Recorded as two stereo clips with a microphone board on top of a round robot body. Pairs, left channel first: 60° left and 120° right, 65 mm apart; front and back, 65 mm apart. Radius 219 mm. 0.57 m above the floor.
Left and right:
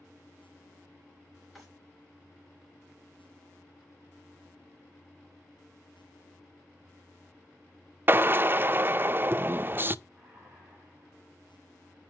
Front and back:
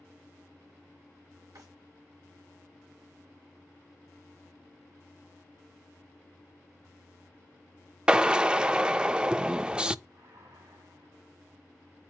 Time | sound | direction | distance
1.6 | a drawer | 150° left | 4 m
8.1 | a drill | 120° right | 0.6 m
10.1 | a whoosh | 170° left | 5 m